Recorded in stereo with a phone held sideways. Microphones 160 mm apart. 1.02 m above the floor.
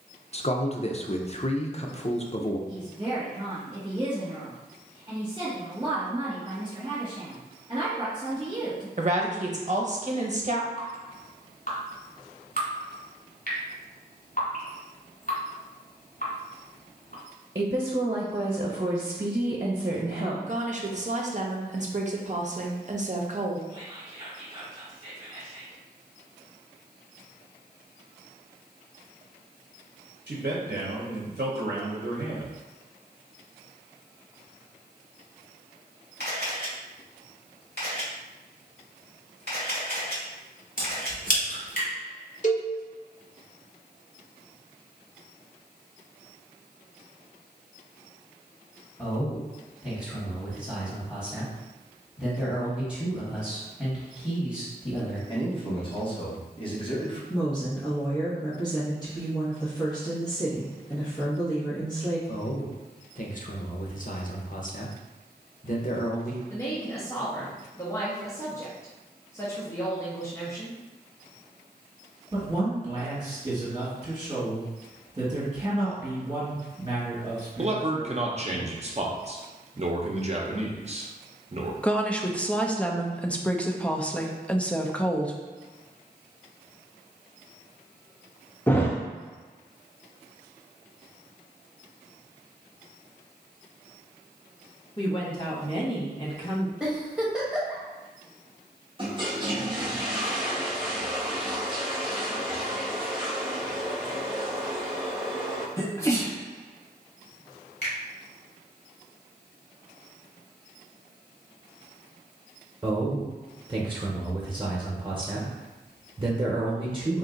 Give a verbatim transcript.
Scald this with three cupfuls of oil. He's very kind, if he is an earl. And he sent me a lot of money by Mister Havisham. And I brought some to you. Eradicates all skin and scalp. Apis will likewise afford speedy and certain help. Garnish with sliced lemon and sprigs of parsley and serve cold. She bent down and felt around with her hand. Oh, thinks Romeo with his eyes on Falstaff, that there are only two of us, and he's the other. An influence also is exerted from Mosen, a lawyer represented to be one of the first in the city, and a firm believer in slavery. Oh, thinks Romeo with his eyes on Falstaff, that there are only... The maiden a sovereign, the wife a subject. Such was the old English notion. But one glance is enough to show that there cannot be one matter of spirit. The leopard cannot change its spots, nor can the Japanese, nor... Garnish with sliced lemon and sprigs of parsley and serve cold. We went out many and come... Oh, thinks Romeo with his eyes on Falstaff, that there are only two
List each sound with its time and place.
0.3 s a man speaking: 40° left (ahead or behind), 0.5 m
2.7 s a woman speaking: 30° right (ahead or behind), 1.7 m
9.0 s a woman speaking: 45° right (ahead or behind), 0.8 m
10.8 s dripping: 60° left (ahead or behind), 1.5 m
17.6 s a woman speaking: 50° right (ahead or behind), 0.8 m
20.5 s a woman speaking: 45° right (ahead or behind), 0.7 m
23.7 s whispering: 30° right (ahead or behind), 1.6 m
30.3 s a man speaking: 60° right (ahead or behind), 0.8 m
36.2 s a camera shutter: 70° left (ahead or behind), 1.9 m
40.8 s a crack: 55° left (ahead or behind), 1.7 m
42.4 s a cowbell: 50° left (ahead or behind), 1.1 m
49.0 s a man speaking: 5° right (ahead or behind), 1.7 m
55.3 s a man speaking: 30° left (ahead or behind), 1.4 m
57.3 s a woman speaking: 25° left (ahead or behind), 1.2 m
62.3 s a man speaking: 50° left (ahead or behind), 0.9 m
66.5 s a woman speaking: 15° left (ahead or behind), 0.9 m
72.3 s a man speaking: 30° right (ahead or behind), 1.7 m
77.6 s a man speaking: 40° right (ahead or behind), 0.7 m
81.8 s a woman speaking: 5° left (ahead or behind), 0.5 m
88.7 s a thud: 10° left (ahead or behind), 0.8 m
95.0 s a woman speaking: 30° left (ahead or behind), 1.3 m
96.8 s a giggle: 5° right (ahead or behind), 1.6 m
99.0 s a toilet flushing: 30° right (ahead or behind), 0.9 m
105.8 s a sneeze: 15° left (ahead or behind), 1.8 m
107.8 s a finger snap: 90° left, 1.6 m
112.8 s a man speaking: 30° right (ahead or behind), 0.8 m